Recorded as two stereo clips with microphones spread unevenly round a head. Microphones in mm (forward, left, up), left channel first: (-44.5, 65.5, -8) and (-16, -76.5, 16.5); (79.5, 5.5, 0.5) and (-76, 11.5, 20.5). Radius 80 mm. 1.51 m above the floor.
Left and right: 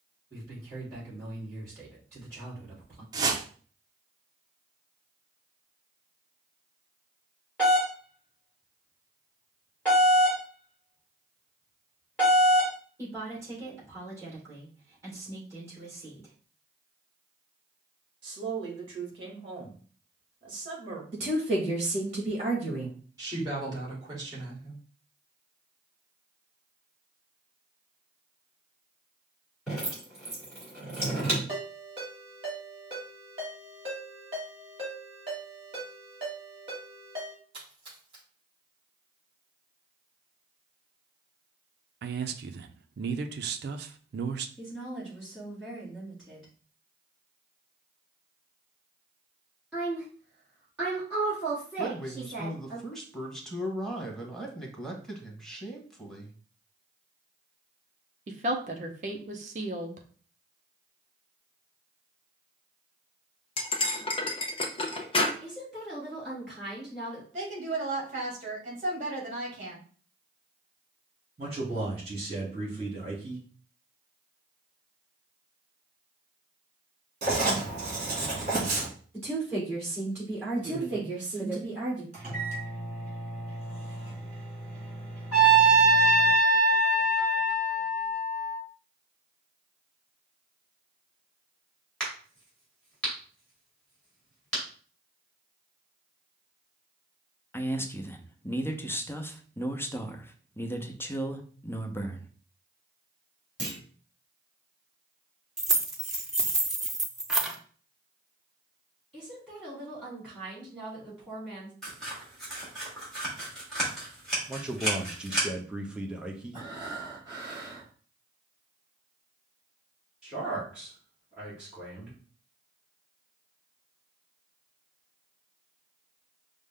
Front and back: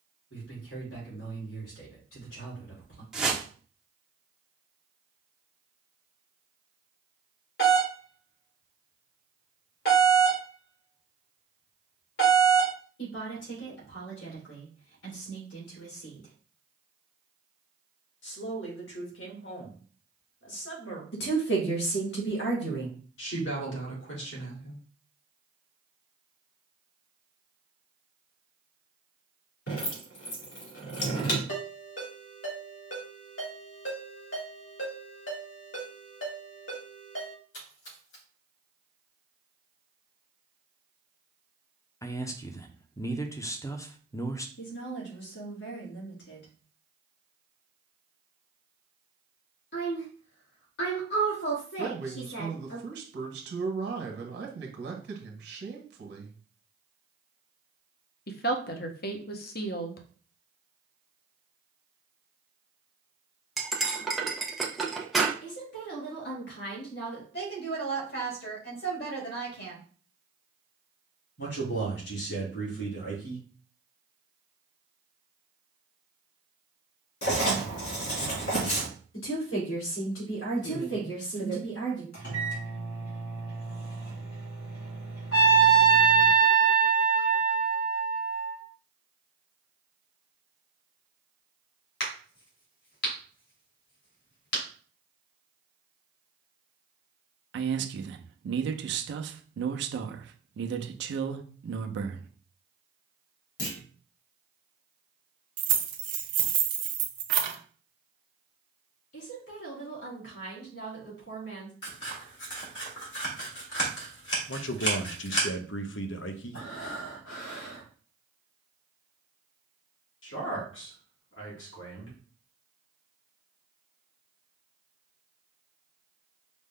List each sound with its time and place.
0.3 s a man speaking: straight ahead, 3 m
3.1 s a whoosh: 105° right, 0.6 m
7.6 s a doorbell: 20° left, 1.4 m
13.0 s a woman speaking: 5° right, 2.5 m
18.2 s a woman speaking: 20° right, 1.7 m
21.1 s a woman speaking: 30° right, 1.5 m
23.2 s a woman speaking: 10° right, 1.9 m
29.7 s dripping: 10° left, 2.5 m
31.5 s a ringtone: 20° right, 2 m
37.5 s a splash: 20° right, 2.5 m
42.0 s a man speaking: 70° right, 0.5 m
44.6 s a woman speaking: 5° left, 3 m
49.7 s a woman speaking: 5° left, 1.3 m
51.8 s a man speaking: 170° right, 1.3 m
58.3 s a woman speaking: 30° right, 0.6 m
63.6 s cutlery clinking: 105° left, 0.6 m
65.4 s a woman speaking: 10° left, 3 m
67.3 s a woman speaking: 25° right, 1.6 m
71.4 s a man speaking: 20° right, 2.5 m
77.2 s writing: 30° right, 2 m
79.1 s a woman speaking: 5° right, 2 m
80.5 s a woman speaking: 5° left, 1.7 m
82.1 s a microwave: 30° right, 2 m
85.3 s a trumpet: straight ahead, 3 m
92.0 s a crack: 10° left, 2.5 m
97.5 s a man speaking: 170° left, 0.7 m
103.6 s a clunk: 10° right, 1.5 m
105.6 s keys jangling: 160° right, 0.8 m
109.1 s a woman speaking: 5° left, 2.5 m
111.8 s scissors: 10° left, 1.7 m
114.5 s a man speaking: 5° left, 0.5 m
116.5 s breathing: 15° right, 2.5 m
120.2 s a man speaking: 5° left, 1.7 m